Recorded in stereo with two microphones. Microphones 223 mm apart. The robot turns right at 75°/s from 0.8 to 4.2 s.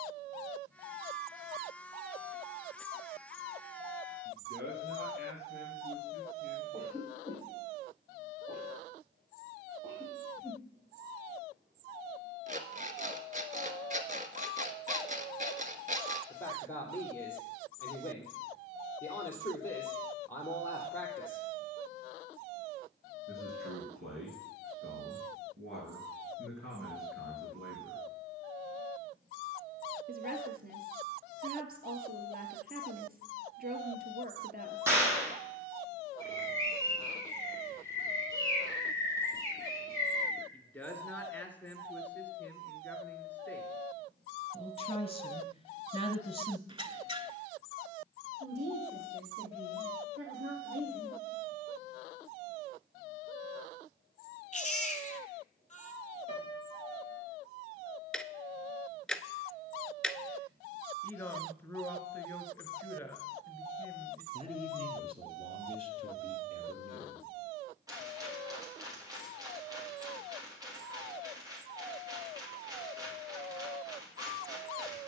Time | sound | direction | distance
4.2 | a man speaking | 45° right (ahead or behind) | 2.5 m
6.7 | a cough | 20° right (ahead or behind) | 3.5 m
12.5 | an alarm clock | 35° right (ahead or behind) | 1.0 m
16.3 | a man speaking | 10° left (ahead or behind) | 3 m
23.3 | a man speaking | 75° right (ahead or behind) | 6 m
30.1 | a woman speaking | 40° right (ahead or behind) | 1.9 m
34.9 | a clap | 10° right (ahead or behind) | 3.5 m
36.2 | a bird | 10° left (ahead or behind) | 3 m
40.5 | a man speaking | 5° left (ahead or behind) | 1.5 m
44.5 | a woman speaking | 25° left (ahead or behind) | 1.5 m
46.7 | a squeak | 25° right (ahead or behind) | 0.5 m
48.4 | a woman speaking | 50° right (ahead or behind) | 5 m
54.5 | a baby crying | 35° left (ahead or behind) | 1.0 m
56.3 | a piano | 30° right (ahead or behind) | 5.5 m
58.1 | ticking | 5° left (ahead or behind) | 0.5 m
61.0 | a woman speaking | 10° left (ahead or behind) | 1.3 m
64.3 | a man speaking | 25° right (ahead or behind) | 1.7 m
67.9 | a rattle | 15° right (ahead or behind) | 3.5 m